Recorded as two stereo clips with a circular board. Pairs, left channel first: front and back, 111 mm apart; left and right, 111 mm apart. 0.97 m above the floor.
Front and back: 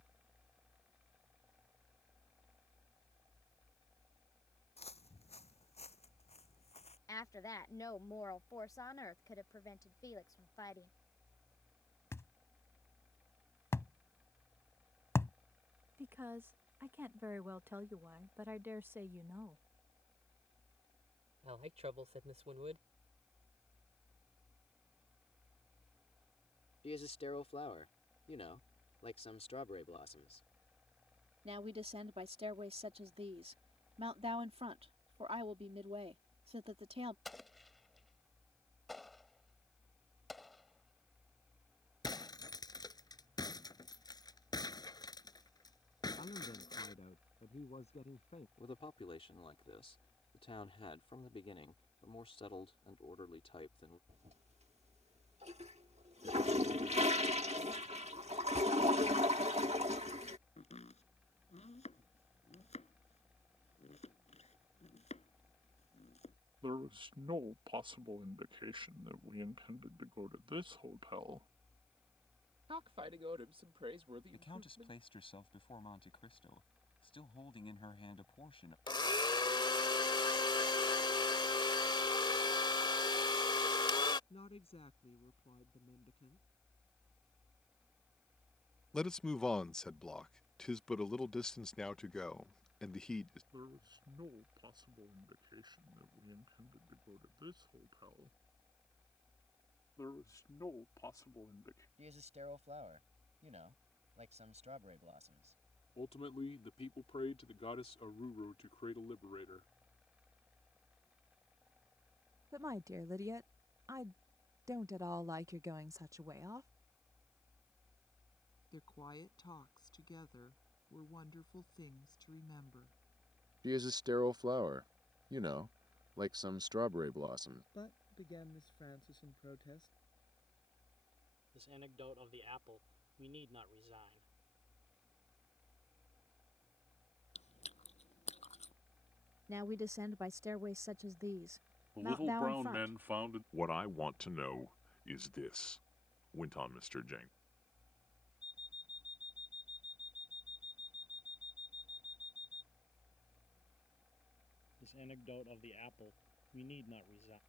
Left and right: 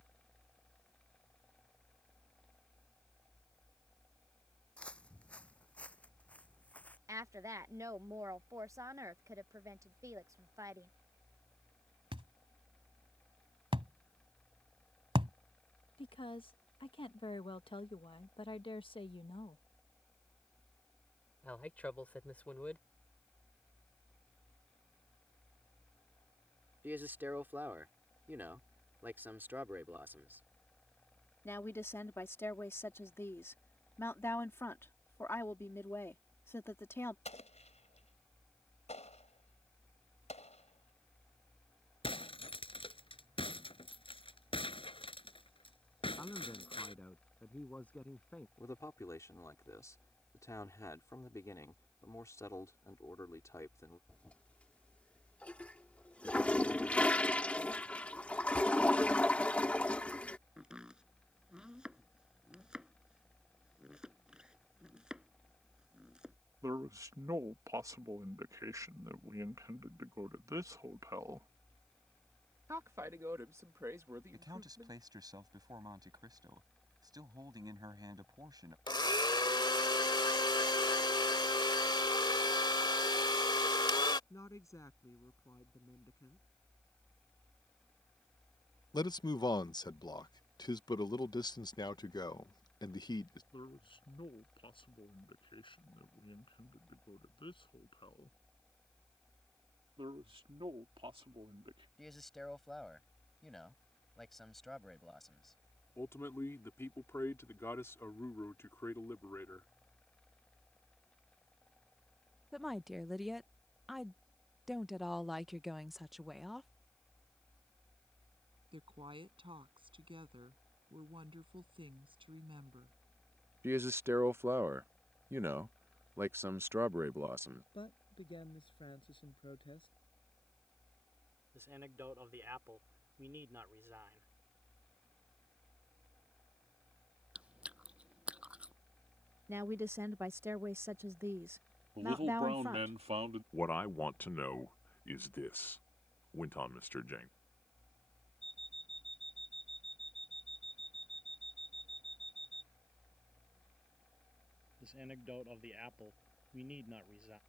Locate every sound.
4.8 s footsteps: 10° left; by 7.0 s 15° left
7.1 s a woman speaking: 45° right
12.1 s a thud: 65° right
16.0 s a woman speaking: 115° left
21.4 s a man speaking: 165° left
26.8 s a man speaking: 20° right
31.4 s a woman speaking: 155° left
37.2 s an explosion: 90° left
42.0 s breaking glass: 55° left
46.2 s a man speaking: 15° left
48.6 s a man speaking: 30° left
54.1 s a toilet flushing: 170° left
60.6 s chopping: 10° right
66.6 s a man speaking: 145° right
72.7 s a woman speaking: 150° right
74.3 s a man speaking: 35° right
78.9 s a blender: 45° left
84.3 s a woman speaking: 30° left
88.9 s a man speaking: 80° left
93.5 s a man speaking: 130° left
100.0 s a man speaking: 55° right
102.0 s a man speaking: 175° left
106.0 s a man speaking: 25° left
112.5 s a woman speaking: 175° right
118.7 s a woman speaking: 50° right
123.6 s a man speaking: 150° right
127.7 s a man speaking: 50° left
131.5 s a man speaking: 160° right
137.3 s chewing: 10° right
139.5 s a woman speaking: 140° right
141.9 s a man speaking: 110° right
143.5 s a man speaking: 65° left
148.4 s an alarm clock: 100° left
154.8 s a man speaking: 10° right